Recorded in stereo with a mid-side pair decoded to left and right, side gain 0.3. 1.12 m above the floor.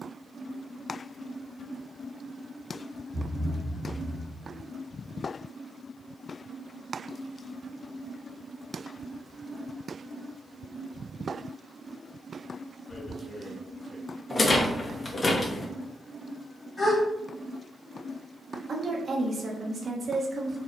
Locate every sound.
3.1 s a thud: 50° right, 1.4 m
12.9 s tearing paper: 45° left, 1.6 m
14.3 s a rattle: 45° left, 0.6 m
16.8 s a gasp: 45° left, 1.5 m
18.7 s a woman speaking: 55° right, 0.7 m